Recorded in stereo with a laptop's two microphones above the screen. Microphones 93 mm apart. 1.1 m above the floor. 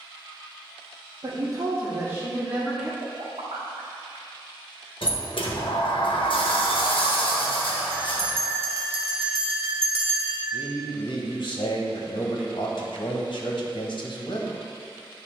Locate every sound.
1.2 s a woman speaking: 45° right (ahead or behind), 1.7 m; by 2.9 s 10° right (ahead or behind), 2.5 m
3.0 s a pop: 80° right, 1.1 m
5.0 s a sliding door: 65° left (ahead or behind), 0.9 m
7.9 s a bell: 75° right (ahead or behind), 1.0 m
10.5 s a man speaking: 55° left (ahead or behind), 1.2 m